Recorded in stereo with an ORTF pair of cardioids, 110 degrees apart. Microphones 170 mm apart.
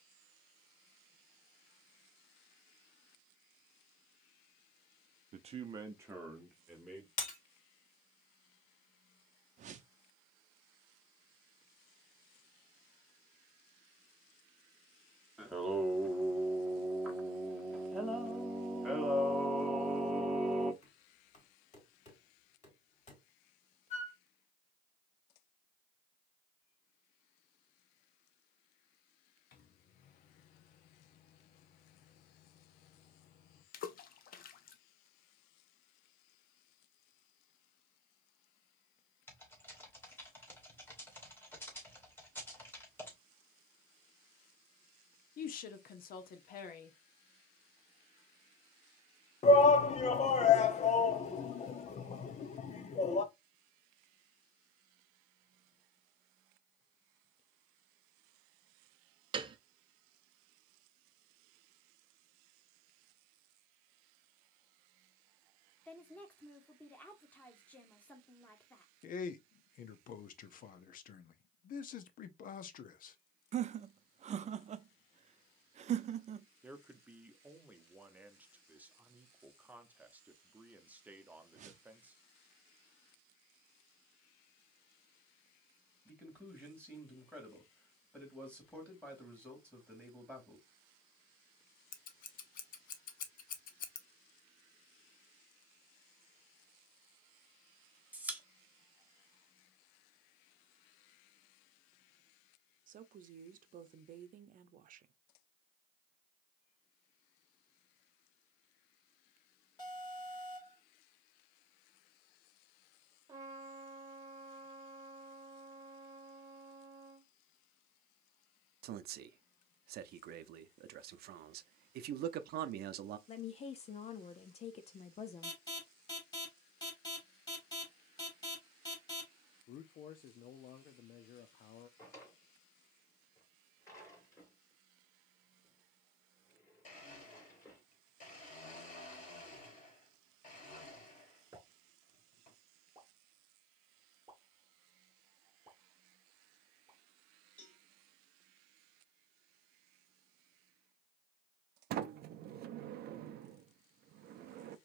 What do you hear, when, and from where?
5.3 s a man speaking: 50° right, 0.5 m; by 7.1 s straight ahead, 1.7 m
7.2 s breaking glass: 55° left, 3 m
9.6 s a whoosh: 45° right, 0.7 m
15.4 s singing: straight ahead, 1.1 m
20.8 s knocking: 45° left, 3.5 m
23.9 s a flute: 45° left, 1.4 m
29.5 s a microwave: 70° left, 1.0 m
33.7 s a splash: 60° left, 0.8 m
39.3 s typing on a keyboard: 15° left, 2.5 m
45.4 s a woman speaking: 60° left, 1.0 m
49.4 s a shout: 45° left, 0.9 m
59.3 s a piano: 30° right, 0.6 m
65.8 s a woman speaking: 10° left, 1.7 m
69.0 s a man speaking: 60° left, 0.8 m
73.5 s laughter: 40° right, 0.6 m
76.6 s a man speaking: 10° right, 0.9 m
81.5 s a whoosh: 45° right, 0.7 m
86.0 s a man speaking: 10° left, 2.5 m
91.9 s scissors: 60° left, 0.9 m
98.1 s a pop: 10° right, 1.0 m
102.9 s a woman speaking: 55° right, 0.8 m
109.8 s an alarm: 30° left, 3 m
113.3 s a trumpet: 20° right, 1.2 m
118.8 s a man speaking: 65° right, 0.6 m
123.3 s a woman speaking: 40° left, 0.6 m
125.4 s an alarm: 25° left, 3 m
129.7 s a man speaking: 60° left, 0.6 m
132.0 s a drawer: 20° left, 3 m
136.8 s a blender: 50° left, 3.5 m
141.5 s a pop: 15° right, 1.6 m
147.6 s a cowbell: 5° left, 2.5 m
151.9 s a sliding door: 70° right, 0.5 m